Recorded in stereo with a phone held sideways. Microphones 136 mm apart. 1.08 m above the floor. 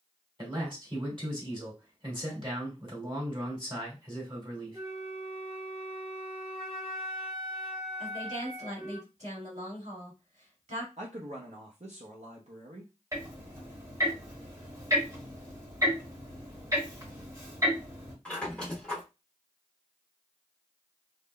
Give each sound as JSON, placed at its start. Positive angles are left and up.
{"t": 0.4, "sound": "a man speaking", "side_deg": -40, "distance_m": 2.0}
{"t": 4.7, "sound": "a flute", "side_deg": -20, "distance_m": 1.0}
{"t": 8.0, "sound": "a woman speaking", "side_deg": -60, "distance_m": 2.0}
{"t": 11.0, "sound": "a man speaking", "side_deg": -55, "distance_m": 0.6}
{"t": 13.1, "sound": "ticking", "side_deg": -25, "distance_m": 1.2}
{"t": 18.2, "sound": "a squeak", "side_deg": 5, "distance_m": 1.1}